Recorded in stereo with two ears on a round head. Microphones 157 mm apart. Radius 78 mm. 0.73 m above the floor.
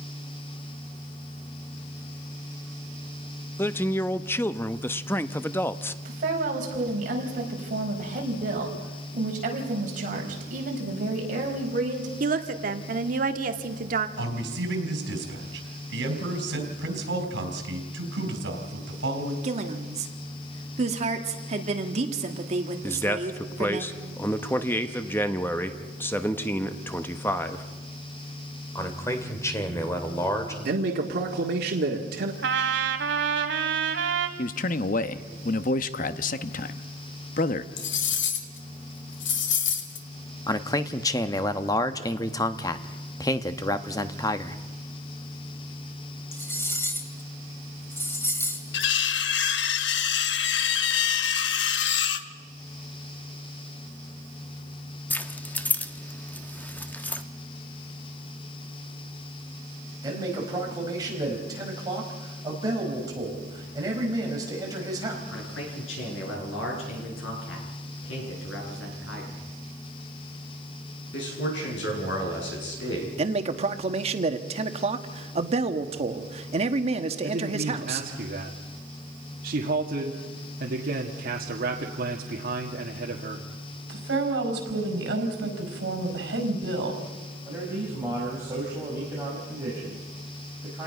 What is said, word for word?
Thirteen-year-old children with the strength of adults. The farewell was put in the unexpected form of a heavy bill, in which everything was charged, even to the very air we breathed. He looked at them, and a new idea seemed to dawn him. On receiving this dispatch, the Emperor sent Prince Volkonsky to Kutuzov with the following Gillinghams, whose hearts had been in deep sympathy with His the slave. His death took place on the twenty-eighth of January, seventeen twenty-five. On a crate from Chin, they let a large... and make a proclamation that at ten... He was turning away when a voice cried the second time, "Brother." On a clanking chain, they led a large, angry tomcat, painted to represent a tiger. And make a proclamation that at ten o'clock, a bell will toll, and every man is to enter his house. On a clanking chain, they led a large, angry tomcat, painted to represent a tiger. His fortunes are more or less at stake. And make a proclamation that at ten o'clock, a bell will toll, and every man is to I enter his house. I didn't mean to ask you that. She halted and again cast a rapid glance behind and ahead of her. The farewell was put in the unexpected form of a heavy bill. Under these modern social and economic conditions,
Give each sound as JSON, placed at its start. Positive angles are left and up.
{"t": 3.6, "sound": "a man speaking", "side_deg": 10, "distance_m": 0.5}
{"t": 6.0, "sound": "a woman speaking", "side_deg": -50, "distance_m": 5.0}
{"t": 12.2, "sound": "a woman speaking", "side_deg": -50, "distance_m": 1.4}
{"t": 14.2, "sound": "a man speaking", "side_deg": -70, "distance_m": 4.0}
{"t": 19.4, "sound": "a woman speaking", "side_deg": -40, "distance_m": 1.8}
{"t": 22.8, "sound": "a man speaking", "side_deg": 10, "distance_m": 1.0}
{"t": 28.8, "sound": "a man speaking", "side_deg": 15, "distance_m": 2.5}
{"t": 30.6, "sound": "a man speaking", "side_deg": -60, "distance_m": 1.6}
{"t": 32.4, "sound": "a trumpet", "side_deg": -70, "distance_m": 1.6}
{"t": 34.4, "sound": "a man speaking", "side_deg": 50, "distance_m": 0.8}
{"t": 37.8, "sound": "cutlery clinking", "side_deg": 75, "distance_m": 1.7}
{"t": 40.5, "sound": "a man speaking", "side_deg": 20, "distance_m": 0.9}
{"t": 46.3, "sound": "cutlery clinking", "side_deg": 15, "distance_m": 2.0}
{"t": 48.7, "sound": "cutlery clinking", "side_deg": 70, "distance_m": 0.9}
{"t": 55.1, "sound": "keys jangling", "side_deg": 10, "distance_m": 0.7}
{"t": 60.0, "sound": "a man speaking", "side_deg": -20, "distance_m": 5.0}
{"t": 65.3, "sound": "a man speaking", "side_deg": 85, "distance_m": 8.5}
{"t": 71.1, "sound": "a man speaking", "side_deg": 70, "distance_m": 7.5}
{"t": 73.2, "sound": "a man speaking", "side_deg": -35, "distance_m": 1.2}
{"t": 77.2, "sound": "a man speaking", "side_deg": -55, "distance_m": 1.7}
{"t": 83.9, "sound": "a woman speaking", "side_deg": -65, "distance_m": 5.0}
{"t": 87.5, "sound": "a man speaking", "side_deg": -15, "distance_m": 5.0}